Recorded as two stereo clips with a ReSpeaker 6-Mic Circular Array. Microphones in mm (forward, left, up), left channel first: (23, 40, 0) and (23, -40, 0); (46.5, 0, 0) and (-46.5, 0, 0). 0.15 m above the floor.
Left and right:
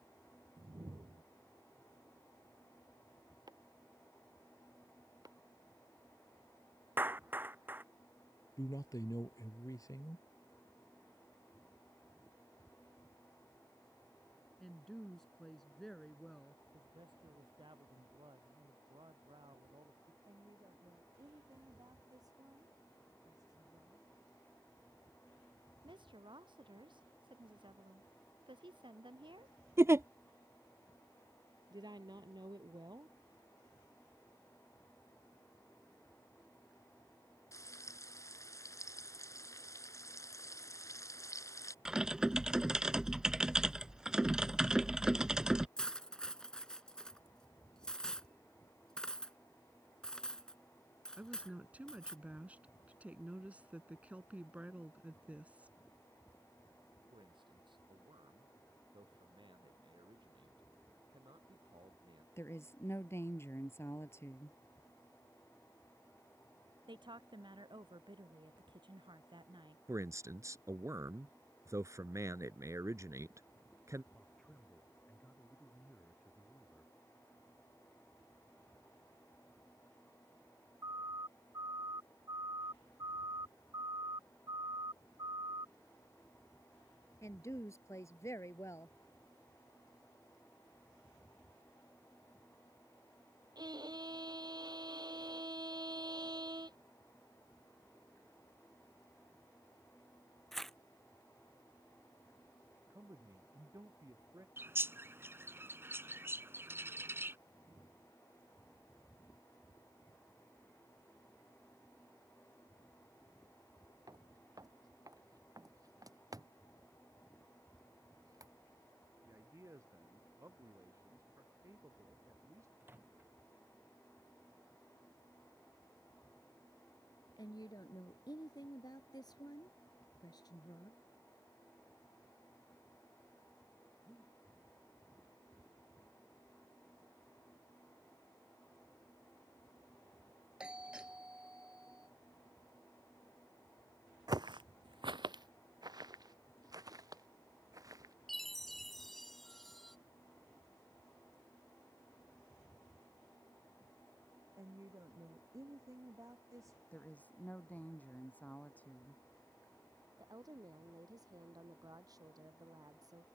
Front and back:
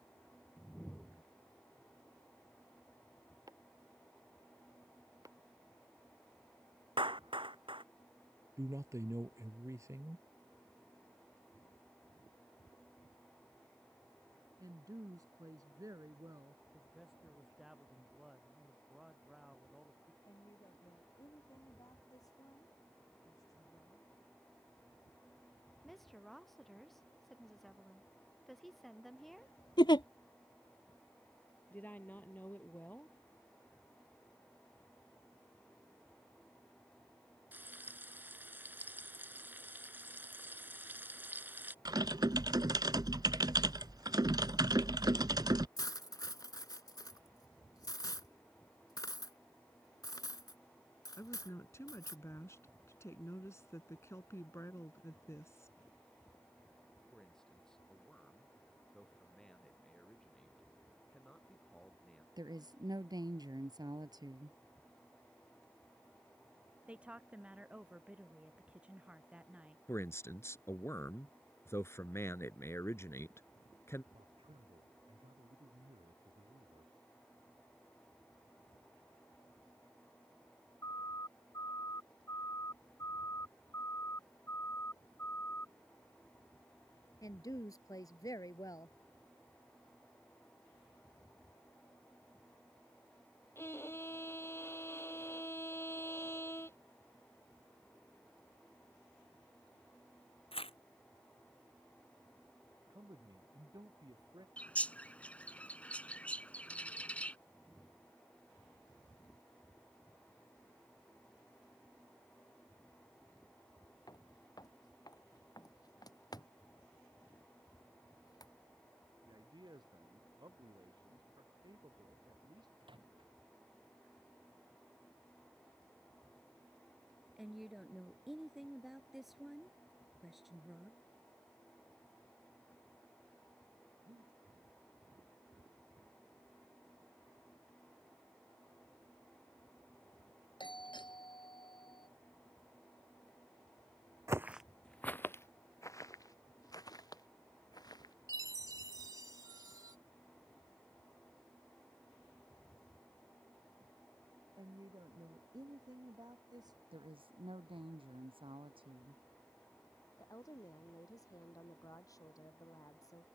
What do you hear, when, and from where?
0.6 s a whoosh: 80° right
3.5 s chopping: 125° right
7.0 s a clap: 155° right
8.6 s a man speaking: 125° left
14.6 s a woman speaking: 170° left
16.7 s a man speaking: 95° right
20.2 s a woman speaking: 50° right
25.8 s a woman speaking: 90° right
29.8 s a giggle: 35° right
31.7 s a woman speaking: 70° right
37.5 s frying: 115° left
41.9 s typing on a keyboard: 170° right
45.8 s cutlery clinking: 15° left
51.2 s a woman speaking: 30° right
57.1 s a man speaking: 85° right
62.4 s a woman speaking: 145° left
66.9 s a woman speaking: 105° right
69.9 s a man speaking: 55° right
74.1 s a man speaking: 175° left
80.8 s a siren: 50° right; by 85.7 s 70° right
87.2 s a woman speaking: 45° left
93.5 s a violin: 65° right
100.5 s tearing paper: 5° left
102.9 s a man speaking: 140° right
104.6 s a bird: 65° right
107.5 s a whoosh: 115° right
114.1 s footsteps: 50° right; by 118.5 s 45° right
119.3 s a man speaking: 140° right
122.8 s a microwave: 150° right
127.4 s a woman speaking: 90° left
134.1 s breathing: 175° left
140.6 s a doorbell: 15° right
144.3 s footsteps: 125° right; by 148.1 s 45° right
148.3 s a chime: 175° left
154.5 s a woman speaking: 135° right
156.9 s a woman speaking: 160° left
160.2 s a woman speaking: 50° right